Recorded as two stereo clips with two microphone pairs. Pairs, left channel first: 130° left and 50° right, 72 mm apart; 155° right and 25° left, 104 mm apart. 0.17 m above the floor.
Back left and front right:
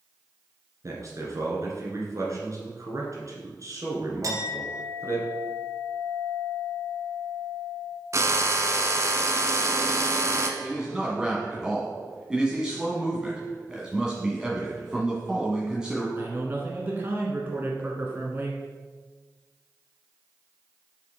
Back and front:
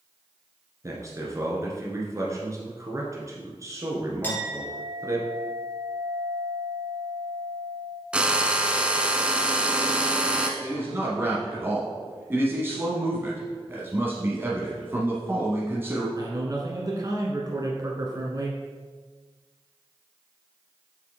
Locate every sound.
0.8 s a man speaking: 25° right, 1.8 m
4.2 s a clink: 80° right, 2 m
8.1 s a drill: 50° right, 0.7 m
10.6 s a man speaking: 15° left, 1.2 m
16.2 s a man speaking: 5° right, 1.4 m